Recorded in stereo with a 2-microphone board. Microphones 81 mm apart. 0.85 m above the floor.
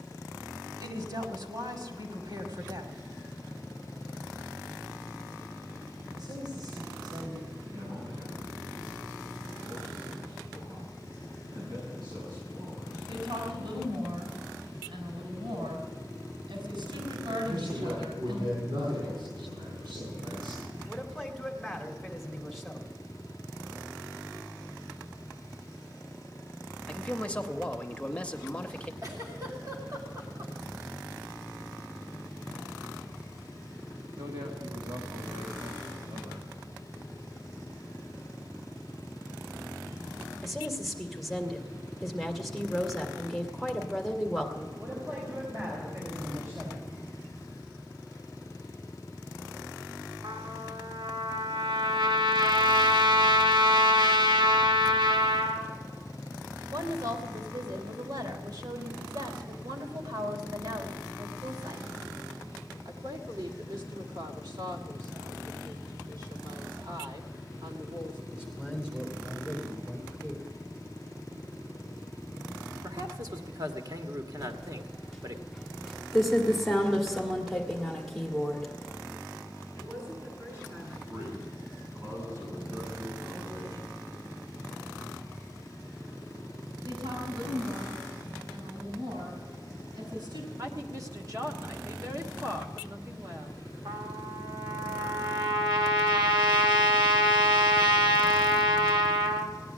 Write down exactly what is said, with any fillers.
It is doubtless wise to be prepared for that. They talked a little more and a little more as they stood further together. We had nothing else to matter, so nice. What a play do it matter if it is an English settlement? I can feel myself wallowing into a mess of modification. No doubt he was up on the As soon as the speech was ended, His Majesty rose up and gave quite a brotherly welcome. What a play do it matter if it is an English settlement? One result of this visit was a letter which showed you possessed with wonderful powers of analysis and foresight. I quite believe that Mister McCarver saw himself with his judicial mind's eye on the walls of his plans were already quite clear. Perhaps this was because the kangaroo cannot think, but it... This is the sound of someone typing on a keyboard. It wasn't the first time I breathed. They talked a little more, a little more, as they stood... I think Mister John might be very far from looking well.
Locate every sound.
0.8 s a woman speaking: 60° right (ahead or behind), 2.5 m
6.1 s a woman speaking: 80° right, 3.5 m
7.7 s a man speaking: 70° right (ahead or behind), 7.5 m
13.1 s a woman speaking: 85° right, 5 m
17.4 s a man speaking: 85° right, 7 m
20.9 s a man speaking: centre (ahead or behind), 2.5 m
26.9 s a man speaking: 15° left (ahead or behind), 1.0 m
29.0 s a giggle: 45° right (ahead or behind), 2 m
34.2 s a man speaking: 65° right (ahead or behind), 1.8 m
40.4 s a woman speaking: centre (ahead or behind), 2.0 m
44.8 s a man speaking: 35° right (ahead or behind), 4 m
50.2 s a trumpet: 80° right, 2.5 m
56.7 s a woman speaking: 55° right (ahead or behind), 1.9 m
62.9 s a woman speaking: 65° right (ahead or behind), 2 m
68.3 s a man speaking: 15° right (ahead or behind), 3.5 m
72.8 s a man speaking: 50° right (ahead or behind), 1.3 m
74.4 s typing on a keyboard: centre (ahead or behind), 1.8 m
79.8 s a woman speaking: 35° right (ahead or behind), 9 m
81.1 s a man speaking: 45° right (ahead or behind), 9.5 m
86.8 s a woman speaking: 65° right (ahead or behind), 6 m
90.6 s a woman speaking: 45° right (ahead or behind), 1.5 m
93.8 s a trumpet: 55° right (ahead or behind), 1.4 m